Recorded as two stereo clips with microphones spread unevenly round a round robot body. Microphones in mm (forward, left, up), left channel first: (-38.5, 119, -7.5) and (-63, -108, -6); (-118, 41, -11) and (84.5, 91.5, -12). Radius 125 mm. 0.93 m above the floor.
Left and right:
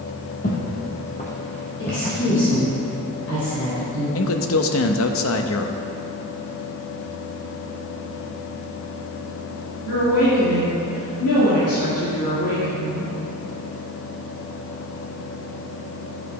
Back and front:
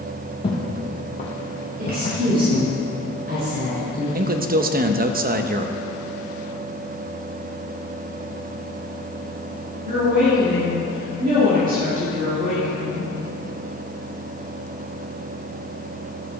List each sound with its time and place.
0.4 s footsteps: 130° left, 2 m; by 2.7 s 150° left, 3 m
1.8 s a woman speaking: 55° left, 3.5 m
4.2 s a man speaking: 55° left, 0.7 m
9.8 s a woman speaking: 60° left, 2.5 m